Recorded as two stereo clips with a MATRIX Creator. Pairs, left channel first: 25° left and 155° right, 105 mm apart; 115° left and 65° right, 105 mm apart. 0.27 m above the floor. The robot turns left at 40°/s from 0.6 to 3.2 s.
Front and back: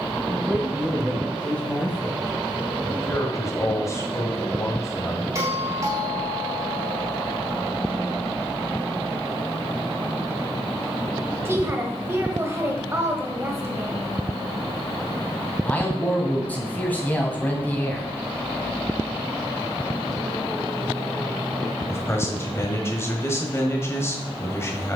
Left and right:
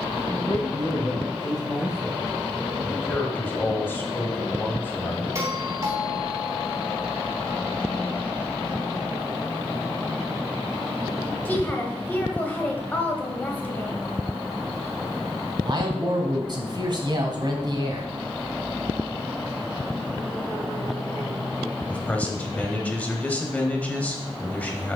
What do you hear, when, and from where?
0.3 s a man speaking: 135° left, 1.4 m; by 2.7 s 50° left, 1.4 m
2.8 s a man speaking: 75° left, 1.4 m; by 5.2 s 60° left, 1.4 m
5.3 s a doorbell: 115° right, 2.5 m
11.4 s a woman speaking: 170° left, 1.1 m
15.6 s a man speaking: 45° right, 1.6 m
21.9 s a man speaking: 50° left, 1.1 m